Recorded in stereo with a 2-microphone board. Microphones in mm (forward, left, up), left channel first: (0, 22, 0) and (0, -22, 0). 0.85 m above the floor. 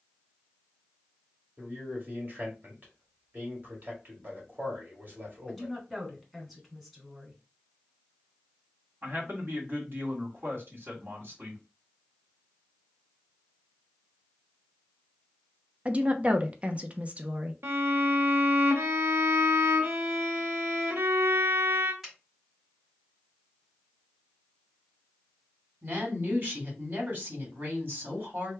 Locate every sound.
1.6 s a man speaking: 45° right (ahead or behind), 2 m
5.5 s a woman speaking: 5° right (ahead or behind), 1.9 m
9.0 s a man speaking: 55° right (ahead or behind), 1.9 m
15.8 s a woman speaking: 30° right (ahead or behind), 0.6 m
17.6 s a violin: 70° right (ahead or behind), 0.9 m
22.0 s a finger snap: 5° right (ahead or behind), 1.5 m
25.8 s a woman speaking: 50° right (ahead or behind), 2 m